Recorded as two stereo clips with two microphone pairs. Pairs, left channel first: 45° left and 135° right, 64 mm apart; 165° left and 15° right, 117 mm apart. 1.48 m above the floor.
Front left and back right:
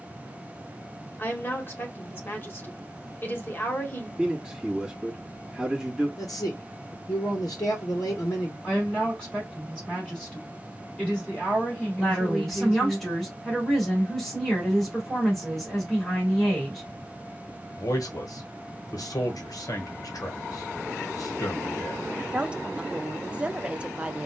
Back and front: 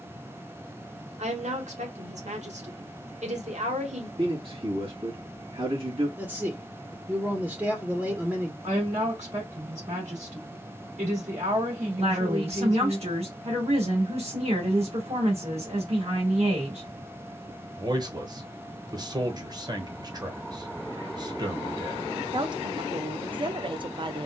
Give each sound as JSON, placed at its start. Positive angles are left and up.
{"t": 1.2, "sound": "a woman speaking", "azimuth_deg": -10, "distance_m": 1.2}
{"t": 4.2, "sound": "a man speaking", "azimuth_deg": -50, "distance_m": 2.5}
{"t": 6.2, "sound": "a man speaking", "azimuth_deg": 60, "distance_m": 0.8}
{"t": 8.6, "sound": "a woman speaking", "azimuth_deg": -30, "distance_m": 2.5}
{"t": 12.0, "sound": "a woman speaking", "azimuth_deg": -40, "distance_m": 1.6}
{"t": 17.8, "sound": "a man speaking", "azimuth_deg": 40, "distance_m": 0.9}
{"t": 22.1, "sound": "a woman speaking", "azimuth_deg": -60, "distance_m": 0.6}